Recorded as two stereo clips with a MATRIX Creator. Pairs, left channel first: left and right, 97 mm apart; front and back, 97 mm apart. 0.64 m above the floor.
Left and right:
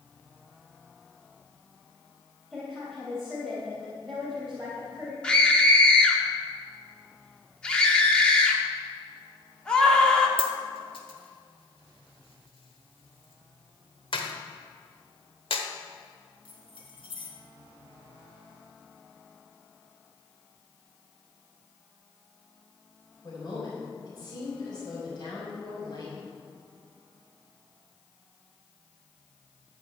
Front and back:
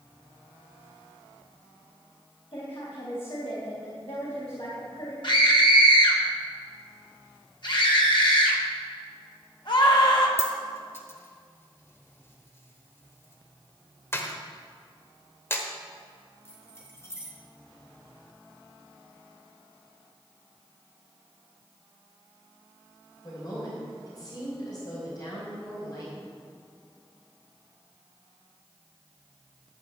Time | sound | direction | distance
2.5 | a woman speaking | straight ahead | 2.5 m
5.2 | a scream | 10° left | 1.8 m
10.4 | a dropped coin | 65° left | 1.3 m
16.4 | keys jangling | 65° left | 3 m
23.2 | a woman speaking | 35° left | 3.5 m